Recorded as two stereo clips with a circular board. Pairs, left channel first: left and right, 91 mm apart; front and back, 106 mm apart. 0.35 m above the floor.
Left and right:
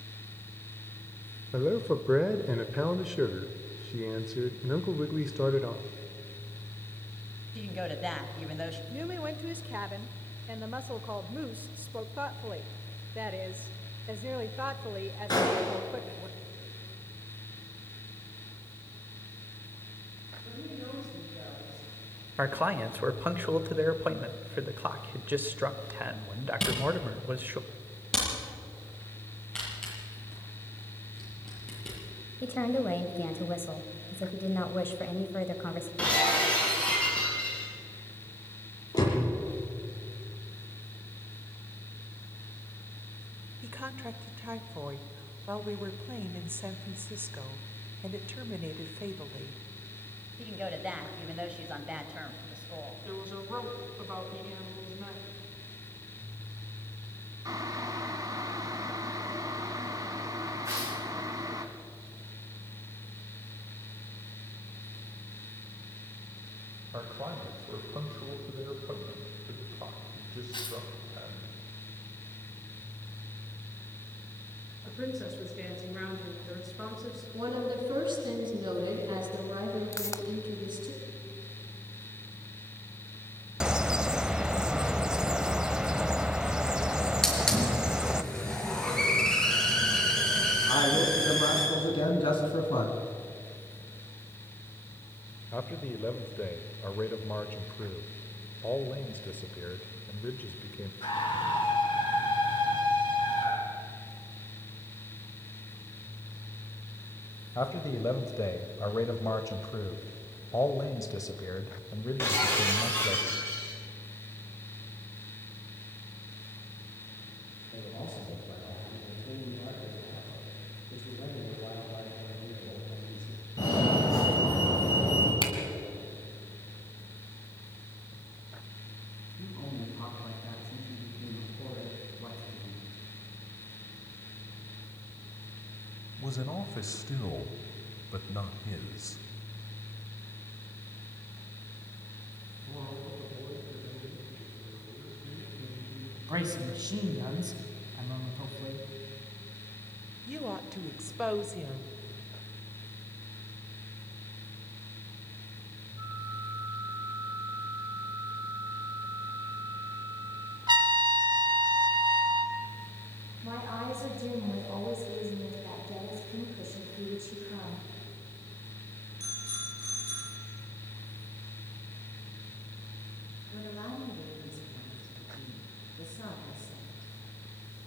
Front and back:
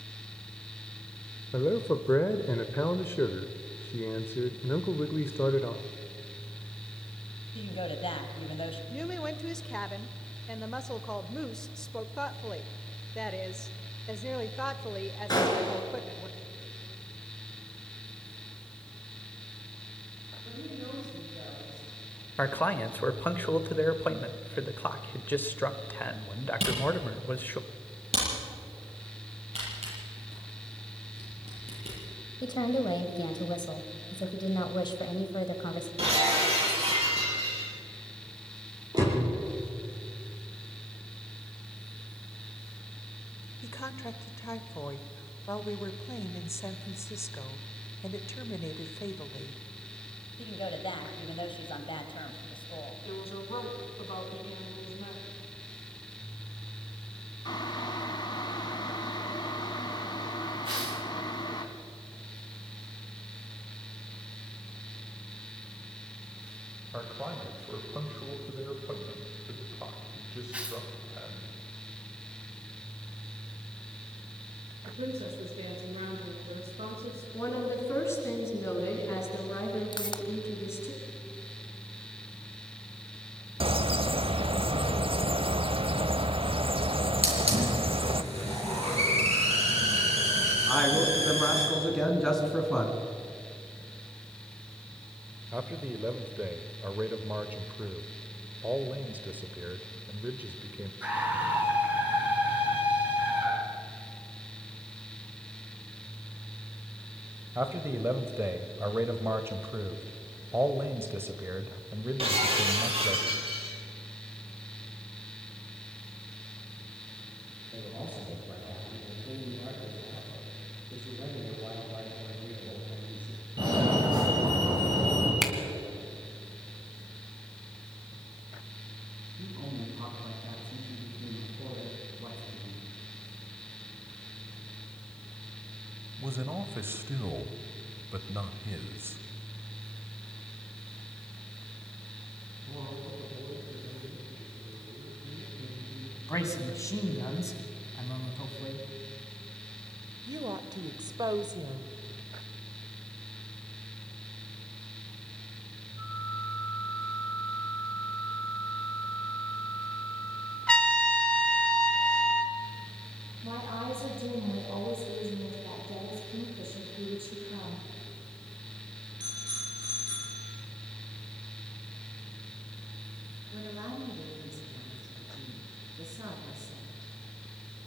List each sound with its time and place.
1.5 s a man speaking: 15° right, 0.8 m
7.5 s a woman speaking: straight ahead, 2 m
8.9 s a woman speaking: 75° right, 0.8 m
15.3 s a gunshot: 50° left, 4 m
20.4 s a woman speaking: 130° right, 8.5 m
22.4 s a man speaking: 50° right, 1.0 m
26.6 s a camera shutter: 170° left, 9.5 m
32.4 s a woman speaking: 30° left, 1.4 m
36.0 s breaking glass: 165° left, 9.5 m
38.9 s a door slam: 130° left, 8.5 m
43.6 s a woman speaking: 40° right, 1.1 m
50.4 s a woman speaking: 15° right, 2.5 m
53.0 s a woman speaking: 15° right, 3.5 m
57.5 s boiling: 45° right, 1.6 m
60.6 s tearing paper: 145° right, 8.5 m
66.9 s a man speaking: 100° right, 1.8 m
70.5 s tearing paper: 105° left, 2.5 m
74.9 s a woman speaking: straight behind, 4 m
77.3 s a woman speaking: 65° right, 5 m
79.9 s a pop: 40° left, 1.0 m
83.6 s a bird: 170° right, 0.7 m
87.2 s a hiss: 175° left, 5.5 m
90.7 s a man speaking: 85° left, 4 m
95.5 s a man speaking: 125° left, 1.0 m
101.0 s a scream: 105° left, 5 m
107.5 s a man speaking: 120° left, 1.3 m
112.2 s breaking glass: 155° left, 5.5 m
117.7 s a man speaking: 105° left, 8 m
123.6 s a fire alarm: 135° left, 9.5 m
125.4 s a finger snap: 90° left, 2.5 m
129.4 s a man speaking: 140° left, 5 m
136.2 s a man speaking: 120° left, 1.2 m
142.7 s a man speaking: 145° right, 4 m
146.2 s a man speaking: 55° right, 3 m
150.3 s a woman speaking: 170° right, 1.1 m
156.0 s a flute: 130° right, 6 m
160.7 s a trumpet: 80° right, 1.5 m
163.4 s a woman speaking: 150° right, 5.5 m
169.2 s a bicycle bell: 135° right, 8 m
173.5 s a woman speaking: 125° left, 4 m